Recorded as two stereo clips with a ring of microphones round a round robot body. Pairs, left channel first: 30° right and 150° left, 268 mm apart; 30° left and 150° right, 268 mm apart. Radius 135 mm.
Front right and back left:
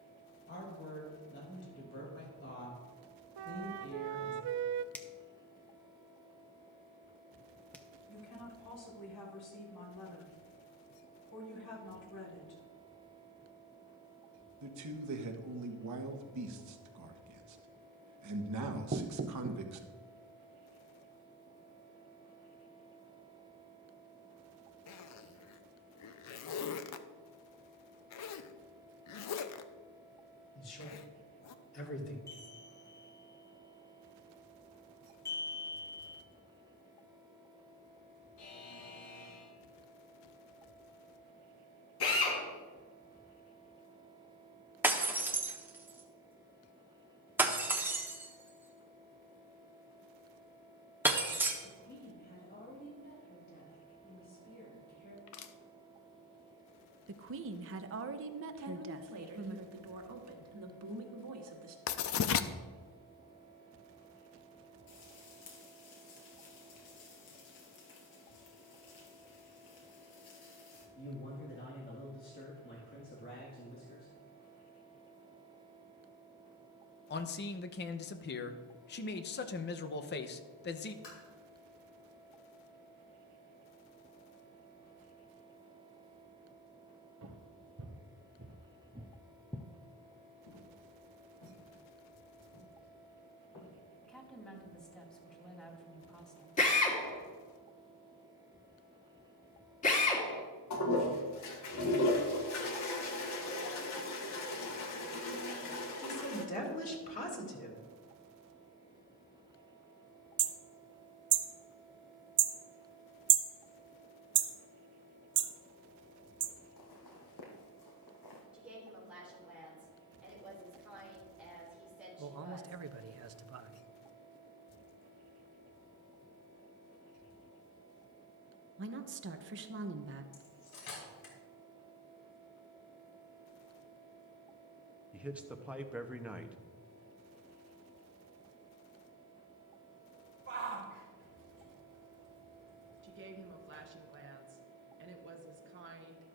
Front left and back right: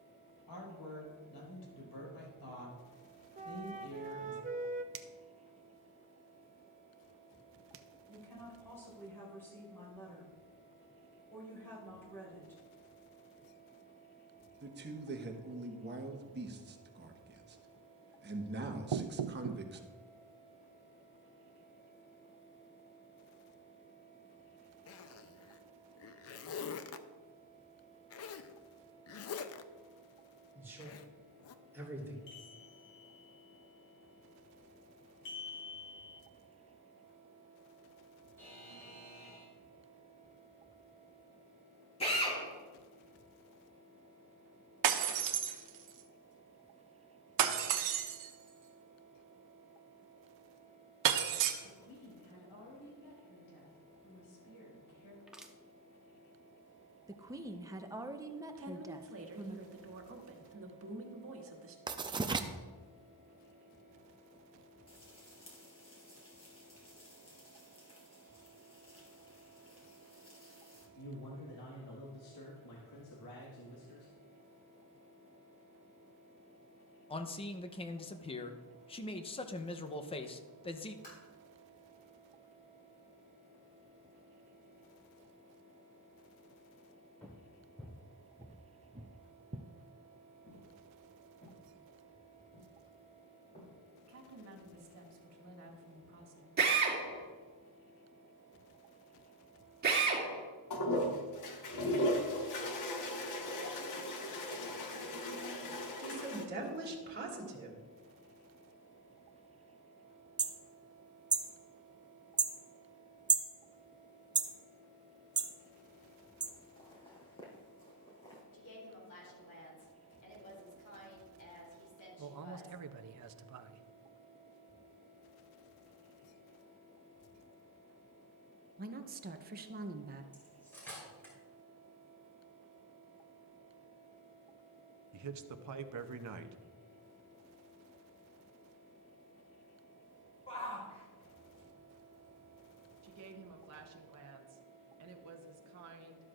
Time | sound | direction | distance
0.5 | a woman speaking | 20° left | 5.5 m
3.4 | a flute | 145° left | 0.6 m
4.9 | a finger snap | 115° right | 0.7 m
8.1 | a woman speaking | 50° right | 4.5 m
14.6 | a man speaking | 160° left | 1.2 m
18.9 | knocking | 150° right | 0.5 m
24.9 | a zipper | 5° right | 0.7 m
30.6 | a man speaking | 70° right | 3.5 m
32.3 | a chime | 50° left | 3 m
38.4 | a buzzer | 50° right | 5 m
42.0 | a drill | 40° right | 4 m
44.8 | breaking glass | 125° right | 1.1 m
51.6 | a woman speaking | 25° left | 5.5 m
55.3 | crushing | 60° right | 0.8 m
57.1 | a woman speaking | 135° left | 0.7 m
58.6 | a woman speaking | 175° left | 1.7 m
61.9 | writing | 75° right | 0.5 m
64.9 | frying | 40° right | 3 m
71.0 | a man speaking | 25° left | 1.8 m
77.1 | a man speaking | 25° right | 0.7 m
81.0 | tapping | 30° right | 5.5 m
87.2 | footsteps | 115° left | 2.0 m
90.5 | footsteps | 30° right | 5.5 m
94.0 | a woman speaking | 120° right | 2 m
96.6 | a drill | 95° right | 2.5 m
100.7 | a toilet flushing | 5° left | 1.6 m
106.0 | a woman speaking | 95° right | 2.5 m
110.4 | hammering | 145° left | 0.7 m
116.8 | footsteps | 40° right | 2.5 m
118.5 | a woman speaking | 65° left | 3.5 m
122.2 | a man speaking | 175° right | 0.7 m
128.8 | a woman speaking | 170° left | 0.7 m
130.3 | cutlery clinking | 55° right | 3.5 m
135.1 | a man speaking | 125° right | 0.8 m
140.5 | a shout | 100° left | 4.5 m
143.0 | a woman speaking | 165° right | 0.9 m